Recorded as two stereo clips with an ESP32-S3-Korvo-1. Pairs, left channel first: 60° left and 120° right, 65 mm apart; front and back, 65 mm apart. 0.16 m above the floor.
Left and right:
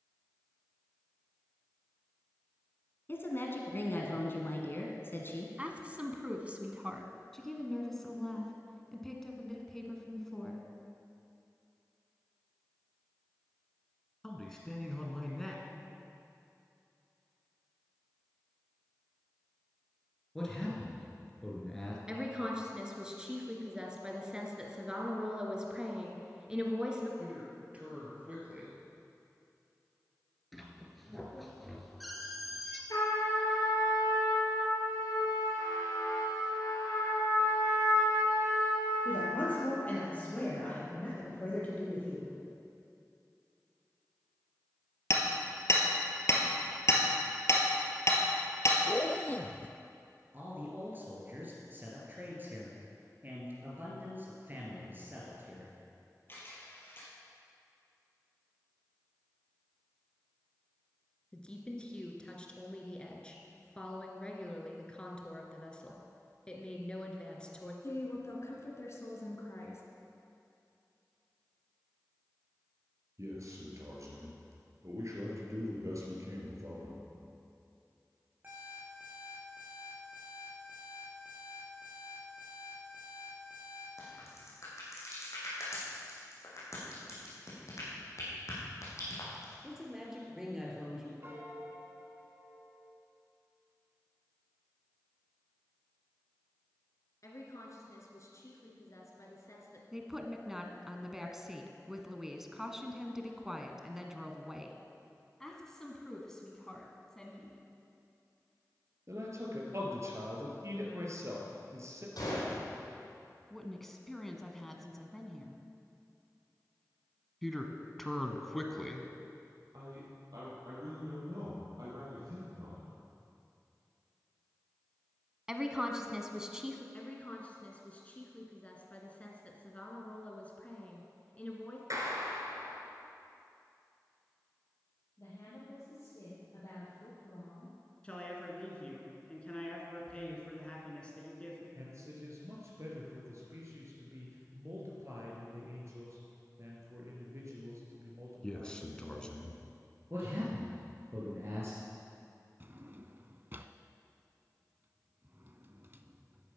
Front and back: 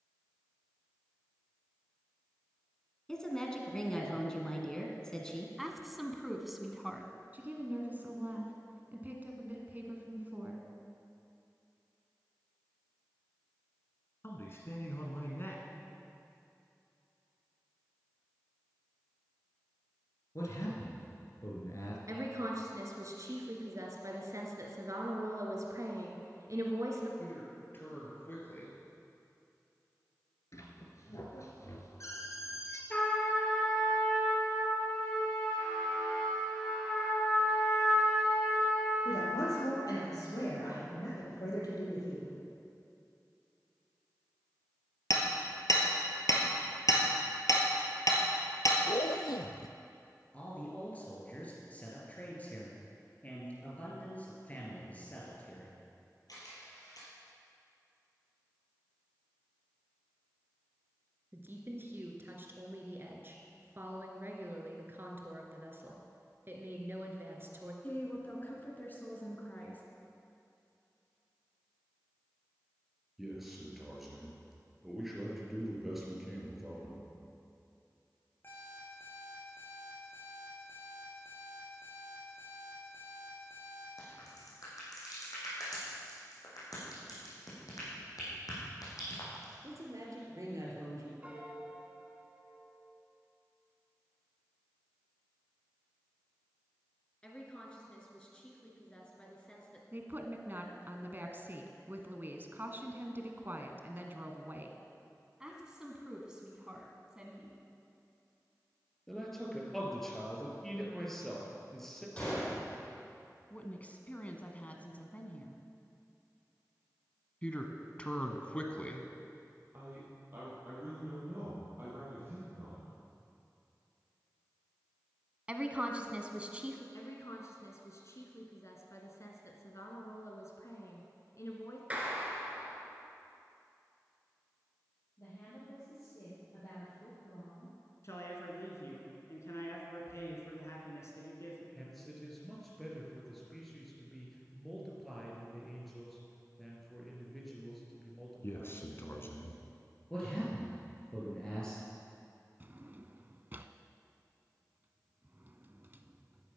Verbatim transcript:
"It's a magic ring I've loaned you, my dear," said she. "Ask some proof, sweetheart." She gave a nervous little laugh, and picked up a bit of paper from the floor. Somebody's standing on my neck. What happened? Odin asked. Every consciousness was chiefly possessed by the sense that Savonarola was praying, in a voice of "Here, turn quickly." You have once more, and I swear I have nothing further to do with you. All the old soldiers set up trades here, and abundance of families settled here. The deepened hue touched only the edge, following regularly the contour of the vessel. It made no advance toward. Maybe wilt thou comfort their souls in Christ? Yes, said Tarzan, but we shall have to do the best we can without them. It's a magic ring I've loaned you. Every consciousness was chiefly possessed by the sense that. They put McNutt on the back seat with Louise, cautioned him to be quiet, and then drove away. "Ask some proof, sweetheart," said he. Then I took it of the child and eat it myself, and sit. What an experience I've had since I've been here. Peter turned quickly. I, I, I really don't know. I'd rather think about it. Every consciousness was chiefly every consciousness was chiefly possessed by the sense that Savonarola was praying, in a voice. The handle was a stick about a foot long. Shall I ever leave you, and can I ever repay you for the happiness that you give me? Hence it is much better for the species to be multiplied in the angels than for individuals to be multiplied. Yes, said Tarzan. What happened? Odin asked.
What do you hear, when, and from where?
3.1 s a woman speaking: 70° left, 1.7 m
5.6 s a woman speaking: 95° right, 1.1 m
7.3 s a woman speaking: 140° left, 1.7 m
14.2 s a man speaking: 20° right, 1.6 m
20.4 s a man speaking: 20° right, 2.5 m
22.1 s a woman speaking: 165° left, 2 m
27.2 s a man speaking: 55° right, 3 m
30.5 s a squeak: 30° right, 1.6 m
32.9 s a trumpet: 65° left, 3 m
39.0 s a woman speaking: 5° right, 4.5 m
45.1 s hammering: 20° left, 2.0 m
48.9 s a zipper: 5° right, 0.7 m
50.3 s a man speaking: 65° right, 3 m
56.3 s a camera shutter: 5° left, 4.5 m
61.3 s a woman speaking: 135° left, 1.9 m
67.8 s a woman speaking: 50° left, 2.5 m
73.2 s a man speaking: 95° right, 3.5 m
78.4 s an alarm clock: 60° right, 4 m
84.0 s a crack: 20° left, 5 m
89.6 s a woman speaking: 160° left, 3.5 m
91.2 s a piano: 120° right, 1.7 m
97.2 s a woman speaking: 70° left, 2.5 m
99.9 s a woman speaking: 160° left, 1.2 m
105.4 s a woman speaking: 125° left, 1.3 m
109.1 s a man speaking: 85° right, 2.5 m
112.2 s a gunshot: 65° left, 5 m
113.5 s a woman speaking: 20° right, 1.2 m
117.4 s a man speaking: 20° right, 1.1 m
119.7 s a man speaking: 125° right, 4.5 m
125.5 s a woman speaking: straight behind, 1.1 m
126.9 s a woman speaking: straight ahead, 1.7 m
131.9 s a clap: 115° right, 2.5 m
135.2 s a woman speaking: 25° left, 4 m
138.0 s a man speaking: 5° right, 2.5 m
141.8 s a man speaking: 90° right, 3.5 m
148.4 s a man speaking: 10° right, 1.5 m
150.1 s a man speaking: 75° right, 3 m
152.6 s a drawer: 145° right, 0.5 m